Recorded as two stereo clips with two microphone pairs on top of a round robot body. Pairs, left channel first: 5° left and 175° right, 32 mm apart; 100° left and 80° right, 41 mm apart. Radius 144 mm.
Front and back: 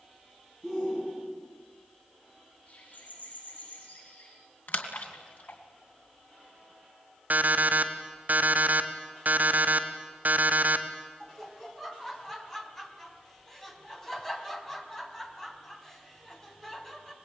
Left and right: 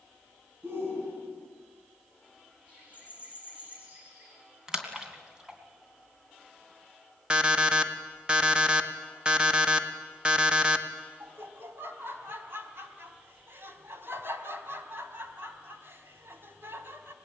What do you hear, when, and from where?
0.6 s a shout: 75° right, 6.5 m
2.7 s a bird: 25° right, 6 m
4.7 s a splash: 10° right, 3 m
7.3 s an alarm clock: 145° right, 1.7 m
11.2 s laughter: 70° right, 3.5 m